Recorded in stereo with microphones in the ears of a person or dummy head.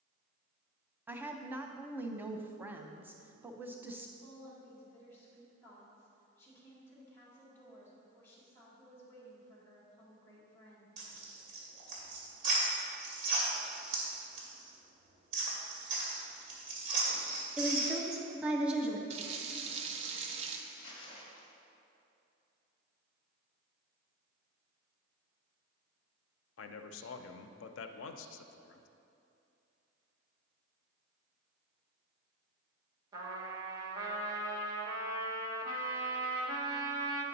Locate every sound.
1.1 s a woman speaking: 10° right (ahead or behind), 0.5 m
4.2 s a woman speaking: 15° left (ahead or behind), 2.5 m
11.0 s tearing paper: 45° right (ahead or behind), 2 m
17.6 s a woman speaking: 5° right (ahead or behind), 1.0 m
19.1 s a running tap: 35° right (ahead or behind), 0.9 m
20.7 s crumpling: 35° left (ahead or behind), 1.7 m
26.6 s a man speaking: 85° left, 0.5 m
33.1 s a trumpet: 20° right (ahead or behind), 1.1 m